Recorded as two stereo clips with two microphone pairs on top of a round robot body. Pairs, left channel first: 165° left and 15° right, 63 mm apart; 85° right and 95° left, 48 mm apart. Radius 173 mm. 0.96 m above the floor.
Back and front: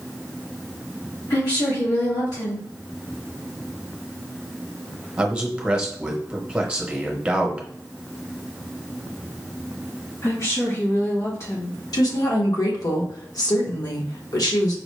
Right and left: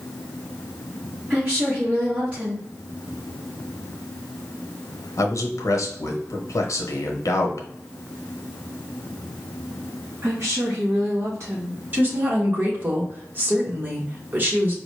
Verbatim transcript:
I'm sure he really loved him. I was oppressed with perplexity and doubt. I'm sure he really loved him. She was not ungrateful, certainly, but she was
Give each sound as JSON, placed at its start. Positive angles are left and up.
{"t": 1.3, "sound": "a woman speaking", "azimuth_deg": 160, "distance_m": 1.6}
{"t": 5.2, "sound": "a man speaking", "azimuth_deg": -90, "distance_m": 0.9}
{"t": 10.2, "sound": "a woman speaking", "azimuth_deg": 135, "distance_m": 1.5}
{"t": 11.9, "sound": "a woman speaking", "azimuth_deg": 150, "distance_m": 1.2}